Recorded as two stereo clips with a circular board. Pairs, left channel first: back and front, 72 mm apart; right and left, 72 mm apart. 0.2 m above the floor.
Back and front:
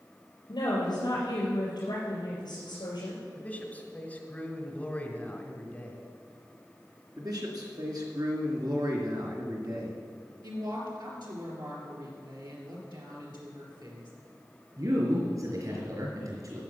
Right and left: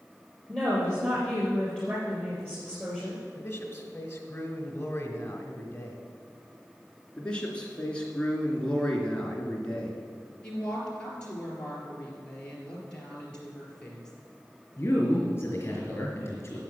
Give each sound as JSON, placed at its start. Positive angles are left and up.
{"t": 0.5, "sound": "a woman speaking", "azimuth_deg": 160, "distance_m": 4.0}
{"t": 3.4, "sound": "a man speaking", "azimuth_deg": -130, "distance_m": 1.6}
{"t": 7.2, "sound": "a man speaking", "azimuth_deg": -15, "distance_m": 2.5}
{"t": 10.4, "sound": "a woman speaking", "azimuth_deg": -15, "distance_m": 4.0}
{"t": 14.8, "sound": "a man speaking", "azimuth_deg": -35, "distance_m": 4.5}